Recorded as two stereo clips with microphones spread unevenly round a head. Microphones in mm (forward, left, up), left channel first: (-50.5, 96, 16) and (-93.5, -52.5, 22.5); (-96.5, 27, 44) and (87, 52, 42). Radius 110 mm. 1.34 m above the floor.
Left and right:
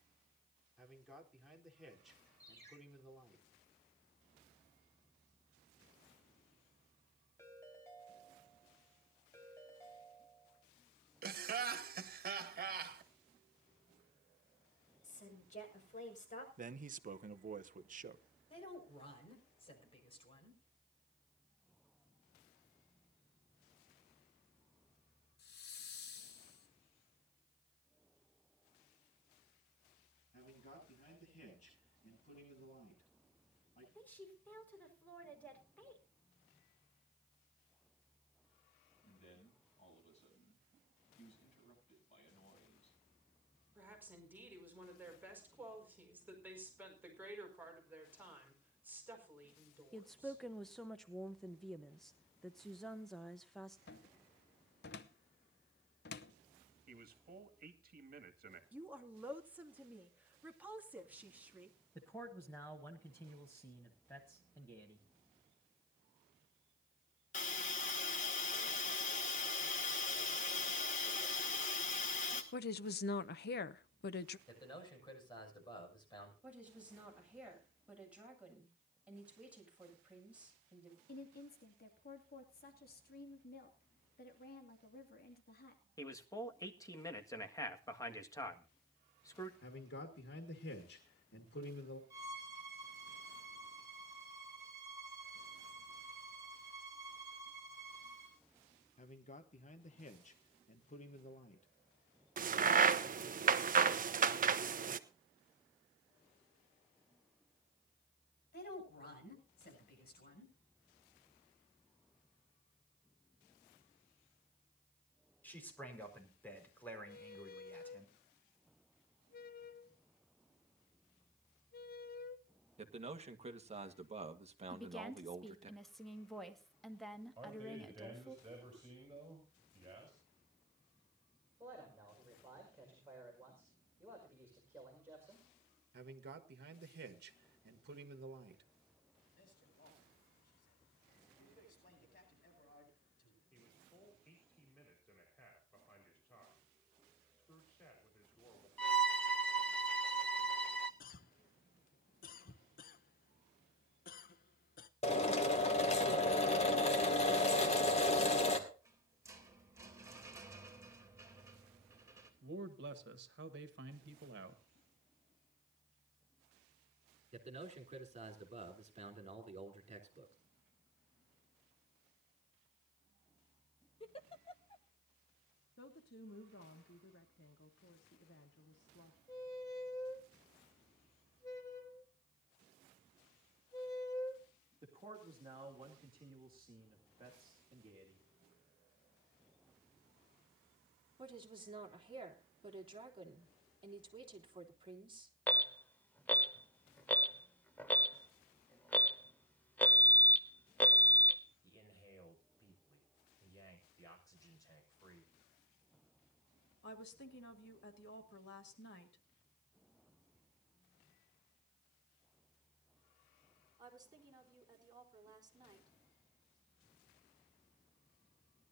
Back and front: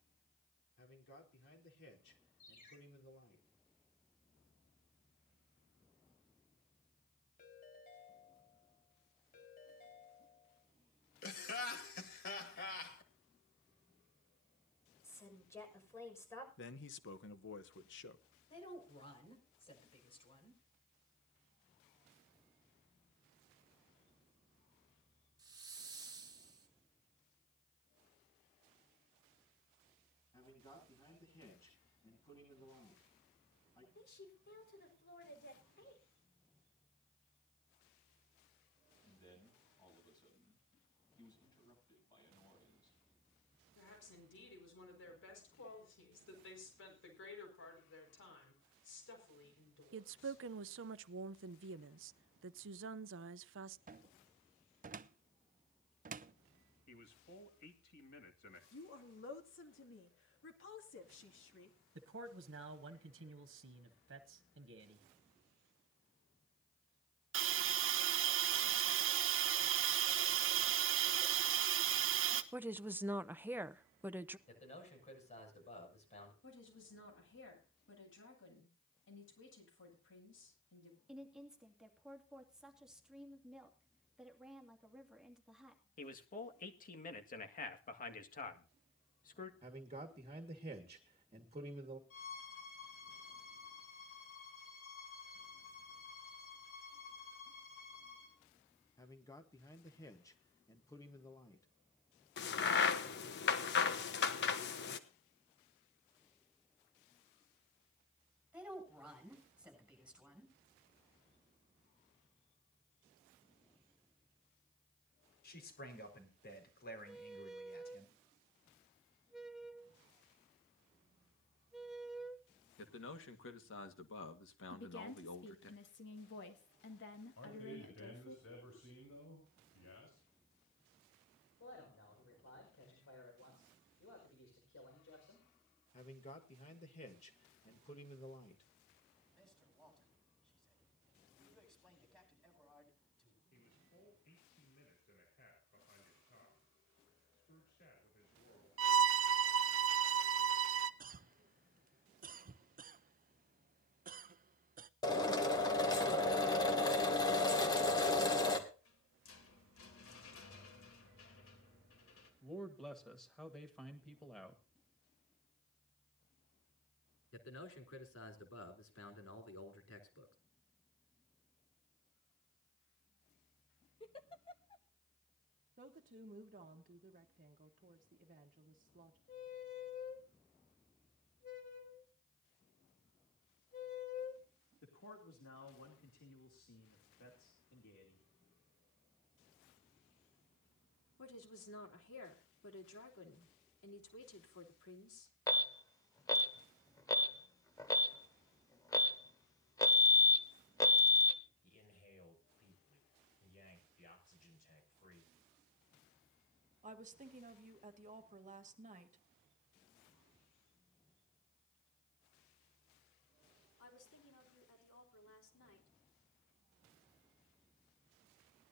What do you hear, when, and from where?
0.8 s a man speaking: 165° left, 4 m
2.4 s a ringtone: 145° left, 7 m
7.4 s a ringtone: 145° left, 4.5 m
11.2 s laughter: 125° right, 1.9 m
15.0 s a woman speaking: 110° left, 6 m
16.6 s a man speaking: 140° right, 1.0 m
18.5 s a woman speaking: 125° left, 5 m
25.4 s a hiss: 75° left, 1.8 m
30.3 s a man speaking: 115° left, 9.5 m
34.0 s a woman speaking: 155° left, 5 m
39.0 s a man speaking: 120° left, 9 m
43.8 s a woman speaking: 175° left, 5 m
49.9 s a woman speaking: 15° right, 0.6 m
53.9 s a cupboard door: 55° left, 0.6 m
56.9 s a man speaking: 130° right, 2 m
58.7 s a woman speaking: 175° left, 2.5 m
62.0 s a man speaking: 5° right, 1.3 m
67.3 s a hiss: 15° left, 1.0 m
72.5 s a woman speaking: 90° left, 0.7 m
74.5 s a man speaking: 135° left, 7 m
76.4 s a woman speaking: 175° left, 7.5 m
81.1 s a woman speaking: 95° left, 2.5 m
86.0 s a man speaking: 145° left, 1.9 m
89.6 s a man speaking: 65° left, 1.8 m
92.1 s a violin: 175° right, 7.5 m
99.0 s a man speaking: 115° left, 1.2 m
102.4 s a crack: 140° right, 1.0 m
108.5 s a woman speaking: 90° left, 7.5 m
115.4 s a man speaking: 155° left, 5 m
117.1 s a squeak: 95° left, 0.7 m
122.8 s a man speaking: 155° right, 1.7 m
124.7 s a woman speaking: 165° left, 1.9 m
127.4 s a man speaking: 170° right, 6.5 m
131.6 s a man speaking: straight behind, 5 m
135.9 s a man speaking: 115° right, 1.5 m
139.3 s a man speaking: 100° left, 9 m
143.5 s a man speaking: 155° left, 5 m
148.8 s a violin: 10° right, 0.5 m
151.0 s a cough: 45° left, 0.6 m
155.0 s a drill: 120° left, 2 m
158.7 s a rattle: 175° right, 3 m
162.4 s a man speaking: 85° right, 1.5 m
167.3 s a man speaking: 150° right, 3.5 m
174.0 s a giggle: 125° left, 1.2 m
175.8 s a woman speaking: 50° left, 1.2 m
179.3 s a squeak: 145° left, 3.5 m
184.8 s a man speaking: 165° right, 3 m
191.2 s a woman speaking: 160° right, 3 m
195.5 s an alarm: 135° left, 1.2 m
201.6 s a man speaking: 140° left, 6 m
206.8 s a woman speaking: 55° left, 1.8 m
213.8 s a woman speaking: 170° right, 4 m